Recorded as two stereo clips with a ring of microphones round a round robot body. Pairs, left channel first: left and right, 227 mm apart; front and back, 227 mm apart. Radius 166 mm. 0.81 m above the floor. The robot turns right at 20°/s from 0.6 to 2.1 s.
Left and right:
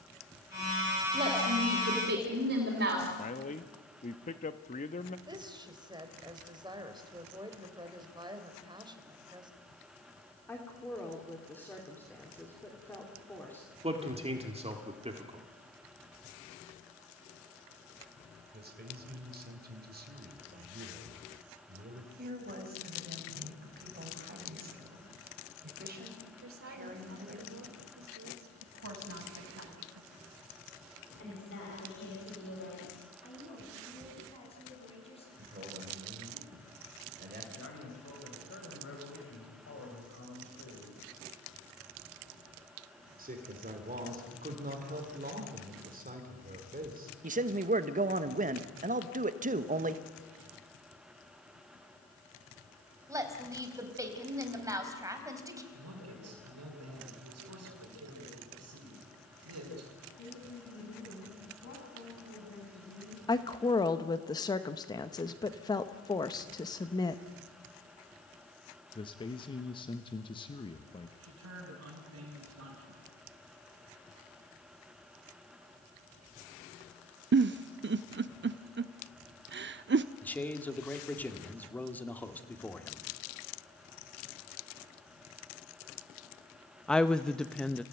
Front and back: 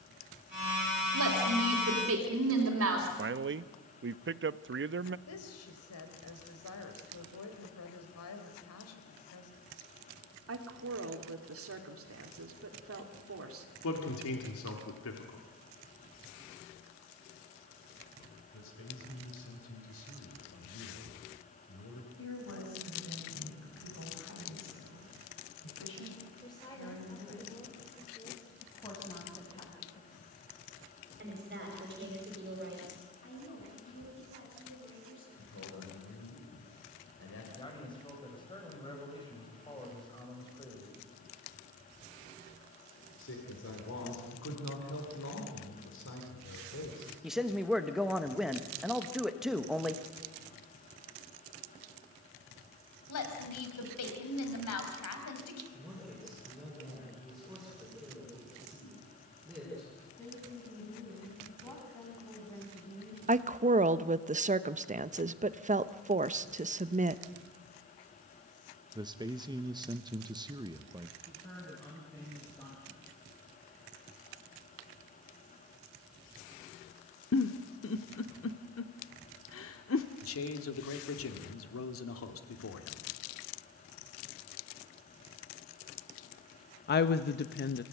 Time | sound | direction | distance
1.1 | a woman speaking | 160° right | 3 m
3.2 | a man speaking | 150° left | 0.8 m
5.3 | a woman speaking | 20° right | 3.5 m
10.5 | a woman speaking | 175° left | 2.5 m
13.8 | a man speaking | 25° right | 2 m
18.5 | a man speaking | 45° right | 3 m
22.2 | a woman speaking | 45° right | 6 m
26.4 | a woman speaking | 75° right | 3.5 m
28.6 | a woman speaking | 80° right | 5 m
31.2 | a woman speaking | 145° left | 5 m
33.2 | a woman speaking | 25° left | 9 m
35.4 | a man speaking | 45° right | 4.5 m
37.5 | a man speaking | 70° left | 5 m
43.2 | a man speaking | 40° right | 3.5 m
47.2 | a man speaking | 95° right | 1.2 m
53.1 | a woman speaking | 15° right | 4.5 m
55.7 | a man speaking | 95° right | 6.5 m
60.2 | a woman speaking | 75° left | 6 m
63.3 | a woman speaking | 150° left | 0.9 m
69.0 | a man speaking | 130° left | 1.0 m
71.2 | a man speaking | 85° right | 5 m
77.3 | a giggle | 50° right | 0.7 m
80.2 | a man speaking | 10° left | 2 m
86.9 | a woman speaking | 5° left | 0.8 m